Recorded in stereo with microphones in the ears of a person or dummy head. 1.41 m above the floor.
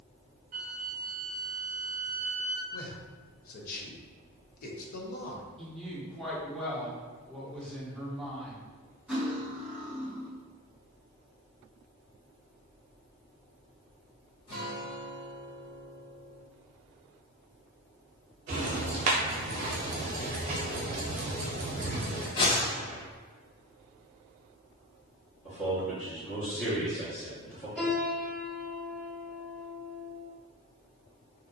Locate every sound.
0.5 s a flute: 45° right (ahead or behind), 0.5 m
2.7 s a man speaking: 60° left (ahead or behind), 0.6 m
5.6 s a woman speaking: 5° left (ahead or behind), 1.0 m
9.1 s cutlery clinking: centre (ahead or behind), 0.8 m
14.5 s a guitar: 30° left (ahead or behind), 1.2 m
18.5 s ticking: 40° right (ahead or behind), 0.7 m
22.4 s a whoosh: 35° left (ahead or behind), 0.6 m
25.4 s a man speaking: 25° left (ahead or behind), 0.9 m
27.8 s a piano: 10° left (ahead or behind), 0.9 m